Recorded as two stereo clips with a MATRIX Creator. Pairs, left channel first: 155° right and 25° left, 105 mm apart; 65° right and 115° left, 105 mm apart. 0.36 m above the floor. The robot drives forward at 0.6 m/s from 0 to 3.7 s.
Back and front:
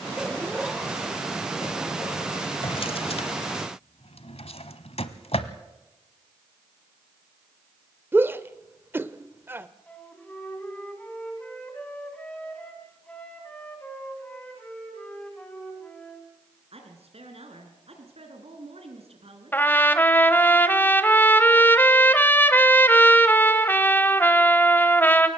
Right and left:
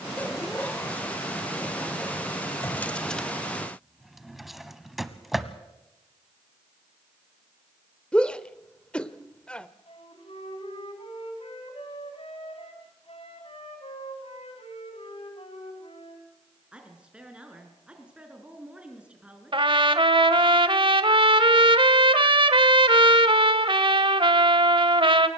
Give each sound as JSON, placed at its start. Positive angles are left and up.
{"t": 2.6, "sound": "a drawer", "azimuth_deg": -135, "distance_m": 0.6}
{"t": 8.1, "sound": "a shout", "azimuth_deg": 0, "distance_m": 0.8}
{"t": 9.9, "sound": "a flute", "azimuth_deg": -80, "distance_m": 3.5}
{"t": 16.7, "sound": "a woman speaking", "azimuth_deg": 30, "distance_m": 4.0}
{"t": 19.5, "sound": "a trumpet", "azimuth_deg": 135, "distance_m": 1.0}